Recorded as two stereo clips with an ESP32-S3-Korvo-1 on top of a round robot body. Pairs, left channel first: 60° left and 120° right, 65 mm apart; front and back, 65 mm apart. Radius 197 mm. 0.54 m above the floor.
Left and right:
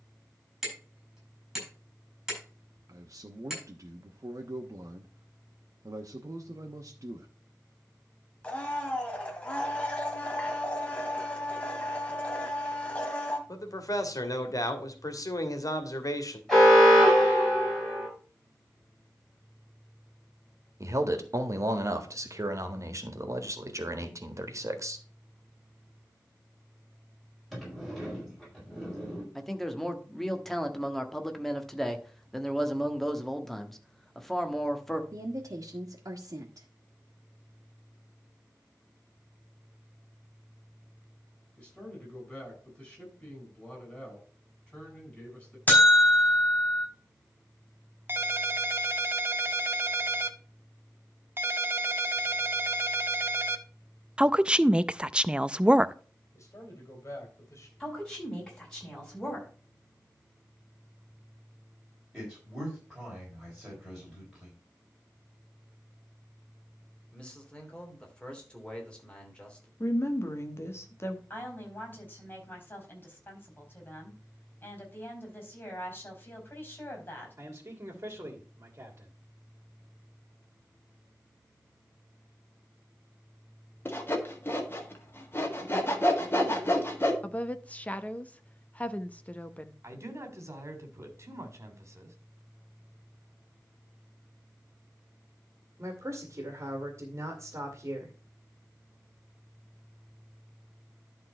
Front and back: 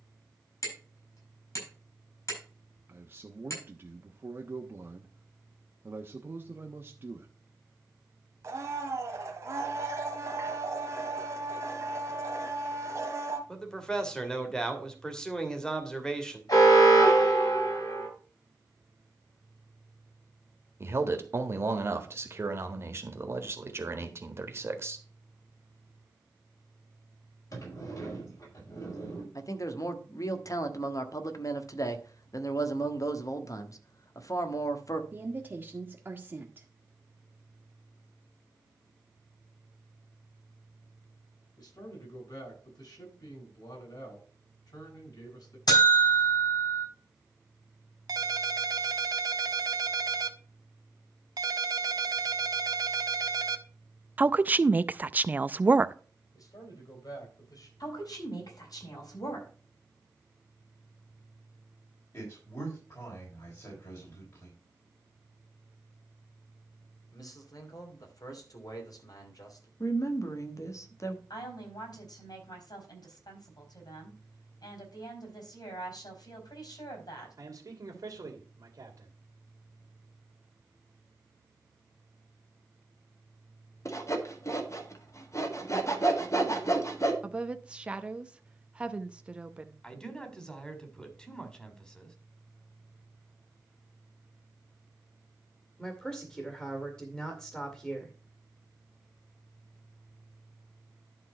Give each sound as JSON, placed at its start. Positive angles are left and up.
{"t": 0.6, "sound": "hammering", "azimuth_deg": -35, "distance_m": 6.5}
{"t": 2.9, "sound": "a man speaking", "azimuth_deg": -135, "distance_m": 1.1}
{"t": 8.4, "sound": "a blender", "azimuth_deg": 130, "distance_m": 1.2}
{"t": 13.5, "sound": "a man speaking", "azimuth_deg": 80, "distance_m": 1.9}
{"t": 16.5, "sound": "an alarm", "azimuth_deg": -25, "distance_m": 4.5}
{"t": 20.8, "sound": "a man speaking", "azimuth_deg": -140, "distance_m": 1.9}
{"t": 27.5, "sound": "a sliding door", "azimuth_deg": -25, "distance_m": 4.5}
{"t": 29.4, "sound": "a man speaking", "azimuth_deg": -25, "distance_m": 1.3}
{"t": 35.1, "sound": "a woman speaking", "azimuth_deg": -125, "distance_m": 1.6}
{"t": 41.6, "sound": "a man speaking", "azimuth_deg": -15, "distance_m": 6.0}
{"t": 45.7, "sound": "a buzzer", "azimuth_deg": -5, "distance_m": 4.0}
{"t": 48.1, "sound": "a ringtone", "azimuth_deg": -170, "distance_m": 1.1}
{"t": 54.2, "sound": "a woman speaking", "azimuth_deg": -170, "distance_m": 0.7}
{"t": 56.3, "sound": "a man speaking", "azimuth_deg": 15, "distance_m": 3.0}
{"t": 57.8, "sound": "a woman speaking", "azimuth_deg": -20, "distance_m": 4.5}
{"t": 62.1, "sound": "a man speaking", "azimuth_deg": -30, "distance_m": 4.0}
{"t": 67.1, "sound": "a man speaking", "azimuth_deg": -10, "distance_m": 3.0}
{"t": 69.8, "sound": "a woman speaking", "azimuth_deg": 25, "distance_m": 1.8}
{"t": 71.3, "sound": "a woman speaking", "azimuth_deg": 0, "distance_m": 4.0}
{"t": 77.4, "sound": "a man speaking", "azimuth_deg": -165, "distance_m": 2.0}
{"t": 83.8, "sound": "sawing", "azimuth_deg": 15, "distance_m": 2.0}
{"t": 87.2, "sound": "a woman speaking", "azimuth_deg": 115, "distance_m": 1.0}
{"t": 89.8, "sound": "a man speaking", "azimuth_deg": -75, "distance_m": 2.0}
{"t": 95.8, "sound": "a man speaking", "azimuth_deg": -70, "distance_m": 2.0}